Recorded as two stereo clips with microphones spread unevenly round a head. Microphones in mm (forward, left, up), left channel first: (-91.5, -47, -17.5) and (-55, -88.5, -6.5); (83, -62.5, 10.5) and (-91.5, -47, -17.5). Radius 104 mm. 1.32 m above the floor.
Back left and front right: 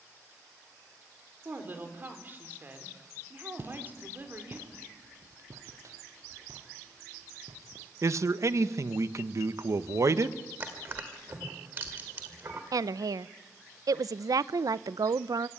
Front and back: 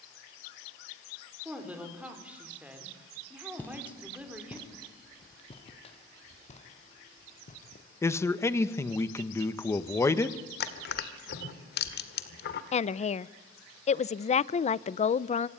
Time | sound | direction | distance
1.4 | a woman speaking | 100° right | 5 m
3.6 | footsteps | 80° right | 2.5 m
8.0 | a man speaking | 80° right | 1.3 m
10.6 | crushing | 10° left | 1.8 m
12.7 | a woman speaking | 60° right | 0.7 m